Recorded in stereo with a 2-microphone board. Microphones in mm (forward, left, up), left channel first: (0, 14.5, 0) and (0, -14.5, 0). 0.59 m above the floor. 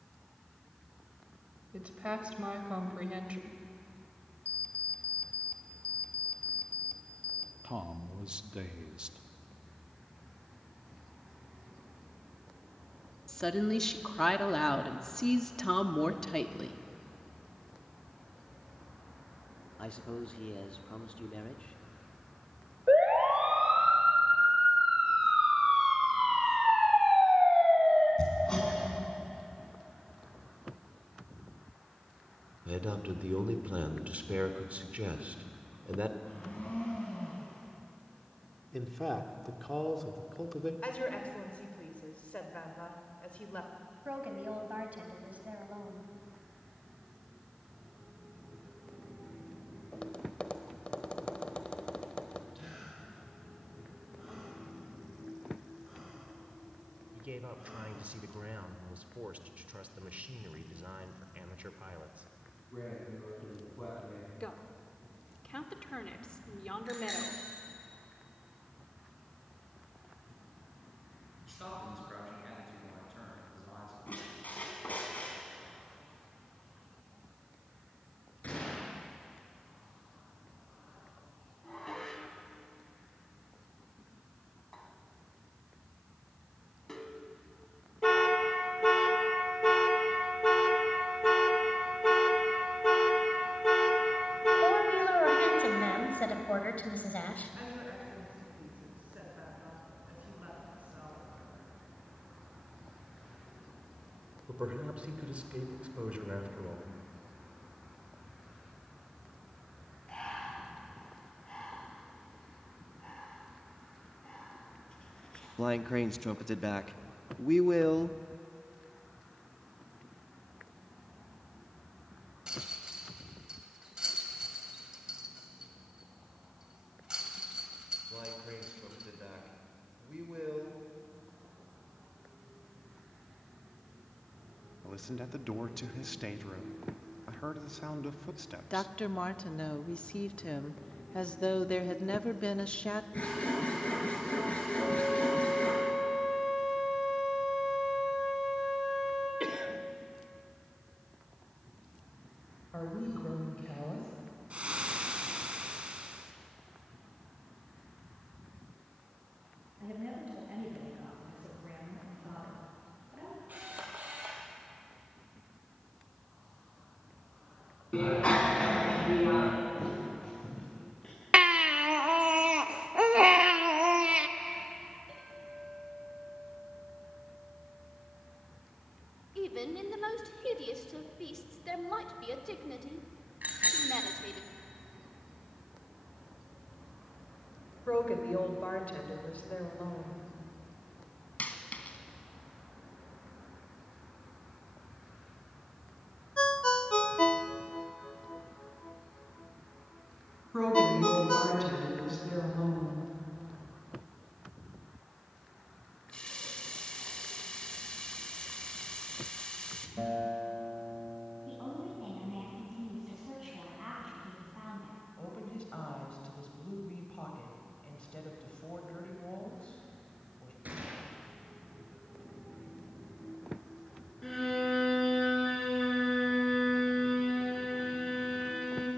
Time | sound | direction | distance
1.7 | a woman speaking | 45° right (ahead or behind) | 2.5 m
4.5 | an alarm clock | 65° left (ahead or behind) | 0.7 m
7.6 | a man speaking | 35° right (ahead or behind) | 0.9 m
13.3 | a woman speaking | 20° left (ahead or behind) | 0.9 m
19.8 | a man speaking | 45° left (ahead or behind) | 1.1 m
22.9 | a siren | 55° right (ahead or behind) | 3 m
28.2 | hammering | 30° left (ahead or behind) | 4.5 m
32.6 | a man speaking | 60° right (ahead or behind) | 1.6 m
36.2 | a blender | 80° left | 6.5 m
38.7 | a man speaking | 5° left (ahead or behind) | 1.8 m
40.8 | a woman speaking | 55° left (ahead or behind) | 2.5 m
44.0 | a woman speaking | 70° right (ahead or behind) | 3 m
49.9 | tapping | 45° left (ahead or behind) | 1.1 m
52.5 | a gasp | 10° right (ahead or behind) | 9 m
57.1 | a man speaking | 60° right (ahead or behind) | 1.5 m
62.7 | a man speaking | 25° left (ahead or behind) | 4.5 m
64.4 | a woman speaking | 40° left (ahead or behind) | 1.8 m
66.9 | a bicycle bell | 10° right (ahead or behind) | 6 m
71.5 | a man speaking | 5° right (ahead or behind) | 8 m
74.1 | a squeak | 80° left | 4 m
78.4 | a gunshot | 75° left (ahead or behind) | 8 m
81.6 | dishes clattering | 15° left (ahead or behind) | 2.5 m
88.0 | an alarm | 15° left (ahead or behind) | 3 m
94.6 | a woman speaking | 75° left (ahead or behind) | 2.5 m
97.5 | a woman speaking | 75° right (ahead or behind) | 7.5 m
104.5 | a man speaking | 50° right (ahead or behind) | 2.5 m
110.1 | breathing | 30° left (ahead or behind) | 3.5 m
115.6 | a man speaking | 10° left (ahead or behind) | 0.6 m
122.5 | a rattle | 30° right (ahead or behind) | 2.5 m
128.1 | a man speaking | 35° right (ahead or behind) | 3 m
134.8 | a man speaking | 10° left (ahead or behind) | 0.8 m
138.7 | a woman speaking | 45° left (ahead or behind) | 0.8 m
143.1 | sawing | 50° left (ahead or behind) | 5 m
144.8 | a flute | 5° left (ahead or behind) | 6.5 m
149.4 | a cough | 25° right (ahead or behind) | 1.9 m
152.7 | a woman speaking | 40° left (ahead or behind) | 3 m
154.5 | frying | 50° right (ahead or behind) | 1.8 m
159.8 | a woman speaking | 55° right (ahead or behind) | 10 m
163.5 | a camera shutter | 85° right | 4.5 m
167.9 | a bicycle bell | 40° left (ahead or behind) | 4 m
169.8 | a thud | 30° left (ahead or behind) | 8.5 m
171.3 | a baby crying | 40° right (ahead or behind) | 0.7 m
175.1 | a clink | 25° right (ahead or behind) | 9 m
179.3 | a woman speaking | 15° left (ahead or behind) | 1.9 m
183.4 | a bicycle bell | 75° right (ahead or behind) | 3.5 m
187.9 | a woman speaking | 65° left (ahead or behind) | 3 m
191.4 | a dropped coin | 70° left (ahead or behind) | 1.7 m
196.4 | a ringtone | 45° left (ahead or behind) | 0.8 m
200.5 | a woman speaking | 5° left (ahead or behind) | 6.5 m
206.1 | a running tap | 40° left (ahead or behind) | 1.5 m
210.0 | a guitar | 30° right (ahead or behind) | 3.5 m
211.5 | a woman speaking | 20° right (ahead or behind) | 4.5 m
215.2 | a woman speaking | 45° left (ahead or behind) | 3.5 m
220.7 | a gunshot | 75° right (ahead or behind) | 4.5 m
224.2 | a violin | 15° left (ahead or behind) | 4.5 m